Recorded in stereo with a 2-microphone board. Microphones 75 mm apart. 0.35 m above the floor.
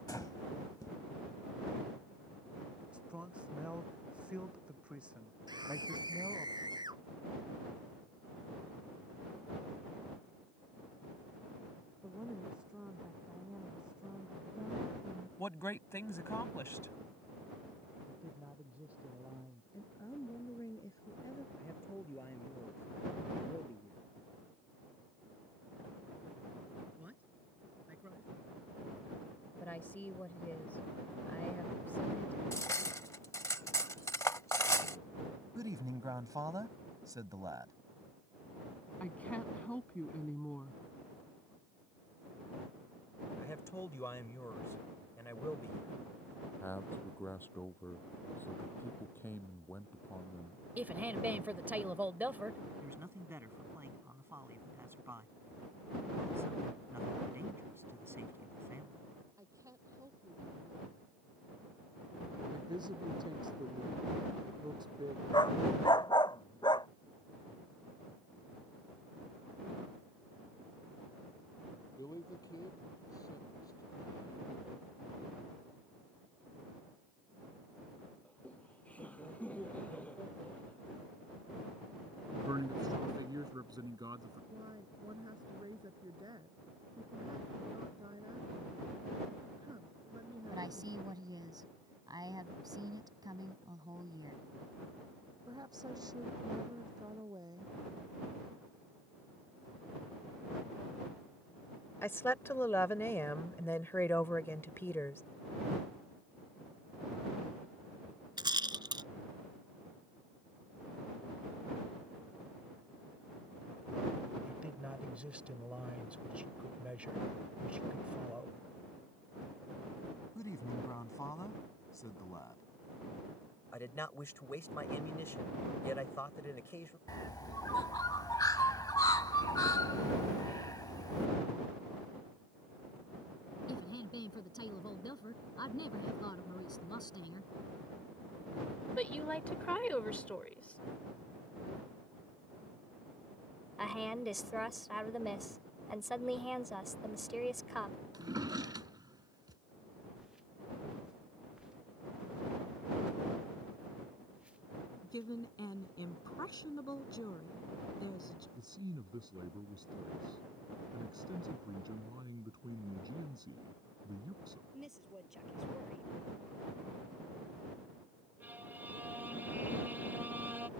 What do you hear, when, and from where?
0.1 s breathing: 55° left (ahead or behind)
2.9 s a man speaking: 15° right (ahead or behind)
5.5 s a scream: 75° right (ahead or behind)
12.0 s a woman speaking: 15° right (ahead or behind)
15.4 s a woman speaking: 35° left (ahead or behind)
18.1 s a man speaking: 20° right (ahead or behind)
19.7 s a woman speaking: 50° left (ahead or behind)
21.6 s a man speaking: 30° left (ahead or behind)
27.0 s a man speaking: 20° right (ahead or behind)
29.6 s a woman speaking: 25° left (ahead or behind)
32.5 s cutlery clinking: 45° left (ahead or behind)
35.5 s a man speaking: 55° right (ahead or behind)
39.0 s a woman speaking: 20° left (ahead or behind)
43.4 s a man speaking: 40° left (ahead or behind)
46.6 s a man speaking: 30° left (ahead or behind)
50.8 s a woman speaking: 25° right (ahead or behind)
52.8 s a man speaking: 35° right (ahead or behind)
59.4 s a woman speaking: 45° right (ahead or behind)
62.5 s a man speaking: 75° right (ahead or behind)
65.3 s a dog barking: 80° left
72.0 s a man speaking: 55° left (ahead or behind)
78.2 s laughter: 20° left (ahead or behind)
82.3 s a man speaking: 65° right (ahead or behind)
84.5 s a woman speaking: 75° right (ahead or behind)
90.5 s a woman speaking: 65° right (ahead or behind)
95.5 s a woman speaking: 60° right (ahead or behind)
102.0 s a woman speaking: 30° left (ahead or behind)
108.4 s a rattle: 85° right
114.5 s a man speaking: 15° right (ahead or behind)
120.3 s a man speaking: 45° left (ahead or behind)
123.7 s a man speaking: 35° left (ahead or behind)
127.1 s a bird: 60° left (ahead or behind)
133.7 s a woman speaking: 65° left (ahead or behind)
138.9 s a woman speaking: 20° left (ahead or behind)
143.8 s a woman speaking: centre (ahead or behind)
148.1 s a drawer: 65° right (ahead or behind)
150.2 s footsteps: 10° right (ahead or behind); by 155.9 s 15° right (ahead or behind)
155.0 s a woman speaking: 65° left (ahead or behind)
158.6 s a man speaking: 75° right (ahead or behind)
164.7 s a woman speaking: 5° right (ahead or behind)
168.4 s a violin: 25° right (ahead or behind)